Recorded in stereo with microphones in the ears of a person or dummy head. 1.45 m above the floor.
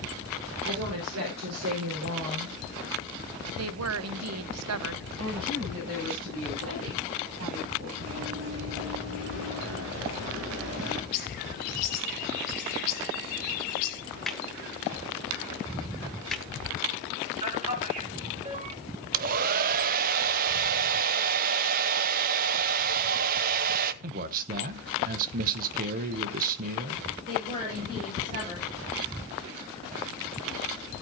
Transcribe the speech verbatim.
I don't expect to stay here long. They were indeed discovered. I assumed that there was to be a wedding. What's that? Asked Missus Carey with a sneer. They were indeed discovered.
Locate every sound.
0.6 s a woman speaking: 80° right, 5.5 m
3.6 s a woman speaking: 75° right (ahead or behind), 0.8 m
5.2 s a woman speaking: 50° right (ahead or behind), 9.5 m
8.0 s running footsteps: 50° right (ahead or behind), 6.5 m; by 11.0 s 70° right (ahead or behind), 5.5 m
11.1 s a bird: 35° left (ahead or behind), 0.5 m
14.1 s a crack: centre (ahead or behind), 1.5 m
17.4 s a man speaking: 40° right (ahead or behind), 5 m
19.1 s a hair dryer: 50° right (ahead or behind), 0.8 m
24.0 s a man speaking: 50° right (ahead or behind), 1.0 m
27.2 s a woman speaking: 40° right (ahead or behind), 6 m